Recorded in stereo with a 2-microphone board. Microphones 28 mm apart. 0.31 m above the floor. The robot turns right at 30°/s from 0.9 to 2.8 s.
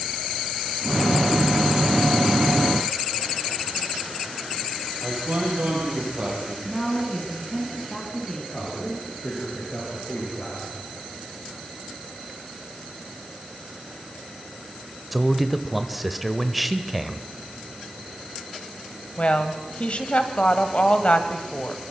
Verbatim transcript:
I was going on to the class. Now is the tenth chapter date. Oh, the preacher picked up before we class. So did the plump sister when she came. Well, he should have thought of all that before.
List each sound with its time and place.
5.0 s a man speaking: 50° right (ahead or behind), 9.5 m
6.7 s a woman speaking: 10° left (ahead or behind), 3.5 m
8.5 s a man speaking: 55° left (ahead or behind), 6.5 m
15.1 s a man speaking: 5° right (ahead or behind), 1.0 m
19.2 s a woman speaking: 40° left (ahead or behind), 1.8 m